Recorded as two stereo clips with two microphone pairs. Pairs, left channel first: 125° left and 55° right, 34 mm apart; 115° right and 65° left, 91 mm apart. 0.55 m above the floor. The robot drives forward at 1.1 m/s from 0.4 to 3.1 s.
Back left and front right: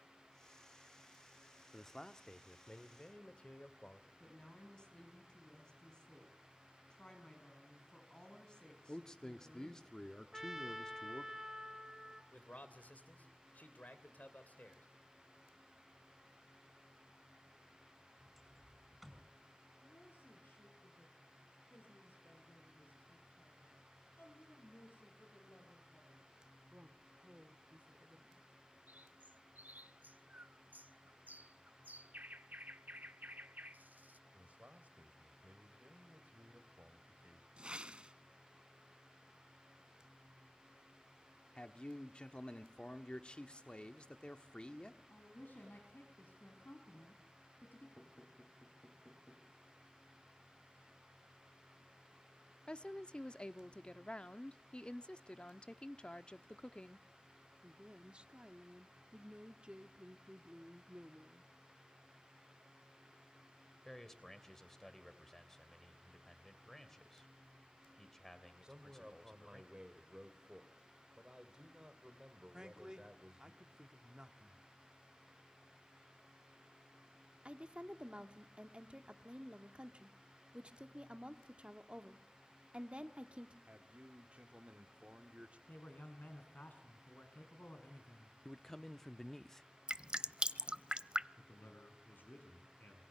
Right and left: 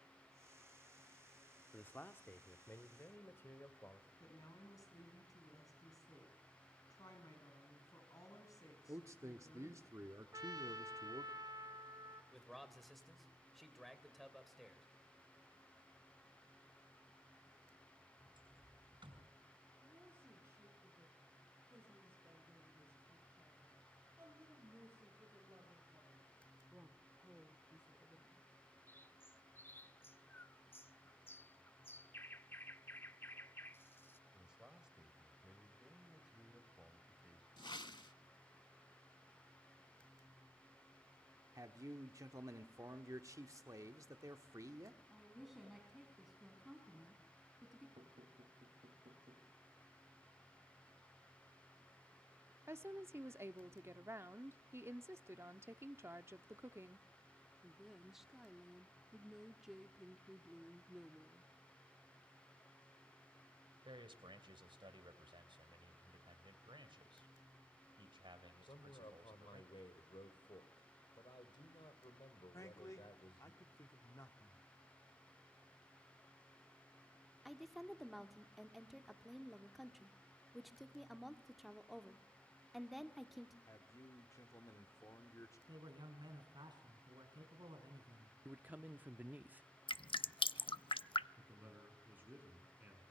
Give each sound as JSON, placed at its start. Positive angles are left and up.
{"t": 1.7, "sound": "a man speaking", "azimuth_deg": -165, "distance_m": 1.0}
{"t": 4.2, "sound": "a woman speaking", "azimuth_deg": -165, "distance_m": 5.5}
{"t": 8.9, "sound": "a man speaking", "azimuth_deg": 75, "distance_m": 1.3}
{"t": 10.3, "sound": "a trumpet", "azimuth_deg": 25, "distance_m": 2.5}
{"t": 12.3, "sound": "a man speaking", "azimuth_deg": 155, "distance_m": 2.5}
{"t": 18.2, "sound": "a sliding door", "azimuth_deg": 40, "distance_m": 6.5}
{"t": 19.8, "sound": "a woman speaking", "azimuth_deg": 130, "distance_m": 10.0}
{"t": 26.7, "sound": "a woman speaking", "azimuth_deg": -15, "distance_m": 1.5}
{"t": 28.9, "sound": "a bird", "azimuth_deg": -55, "distance_m": 0.6}
{"t": 34.3, "sound": "a man speaking", "azimuth_deg": -20, "distance_m": 2.5}
{"t": 37.6, "sound": "a whoosh", "azimuth_deg": -100, "distance_m": 0.7}
{"t": 41.5, "sound": "a man speaking", "azimuth_deg": 90, "distance_m": 1.3}
{"t": 45.1, "sound": "a woman speaking", "azimuth_deg": 150, "distance_m": 4.0}
{"t": 48.0, "sound": "knocking", "azimuth_deg": 65, "distance_m": 6.5}
{"t": 52.7, "sound": "a woman speaking", "azimuth_deg": 100, "distance_m": 0.7}
{"t": 57.6, "sound": "a woman speaking", "azimuth_deg": -20, "distance_m": 1.0}
{"t": 63.9, "sound": "a man speaking", "azimuth_deg": 50, "distance_m": 3.0}
{"t": 68.6, "sound": "a man speaking", "azimuth_deg": -115, "distance_m": 2.5}
{"t": 72.5, "sound": "a man speaking", "azimuth_deg": -105, "distance_m": 1.4}
{"t": 77.5, "sound": "a woman speaking", "azimuth_deg": -25, "distance_m": 1.5}
{"t": 83.7, "sound": "a man speaking", "azimuth_deg": -80, "distance_m": 1.6}
{"t": 85.7, "sound": "a man speaking", "azimuth_deg": 100, "distance_m": 4.5}
{"t": 88.5, "sound": "a man speaking", "azimuth_deg": 85, "distance_m": 0.6}
{"t": 89.9, "sound": "dripping", "azimuth_deg": -110, "distance_m": 0.5}
{"t": 91.4, "sound": "a man speaking", "azimuth_deg": 135, "distance_m": 6.0}